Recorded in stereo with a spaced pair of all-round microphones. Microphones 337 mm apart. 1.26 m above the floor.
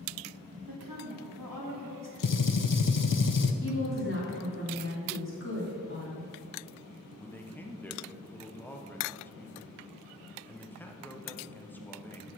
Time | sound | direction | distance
0.7 | a woman speaking | 80° right | 2.5 m
2.2 | a gunshot | 70° left (ahead or behind) | 0.6 m
3.6 | a woman speaking | 40° left (ahead or behind) | 2.5 m
7.2 | a man speaking | 5° left (ahead or behind) | 0.8 m